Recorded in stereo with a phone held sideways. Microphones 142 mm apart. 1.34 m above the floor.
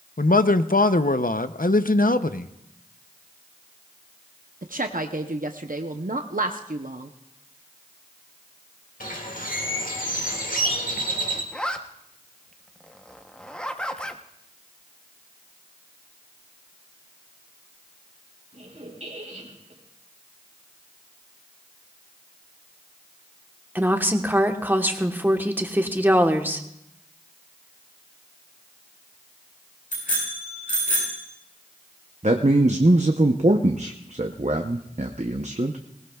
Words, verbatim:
When Mother and Father were alive, I lived in Albany. The check I gave you yesterday will not last you long. An oxen cart cost from forty to fifty dollars. That means news of importance, said Webb at the instant.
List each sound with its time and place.
0.2 s a man speaking: 75° left (ahead or behind), 0.6 m
4.6 s a woman speaking: 75° right (ahead or behind), 0.7 m
9.0 s a bird: 75° left (ahead or behind), 1.5 m
11.5 s a zipper: 5° left (ahead or behind), 0.8 m
18.5 s a squeak: 50° right (ahead or behind), 4 m
23.8 s a woman speaking: 15° right (ahead or behind), 1.1 m
29.9 s a bicycle bell: 70° left (ahead or behind), 9.5 m
32.2 s a man speaking: 55° right (ahead or behind), 0.7 m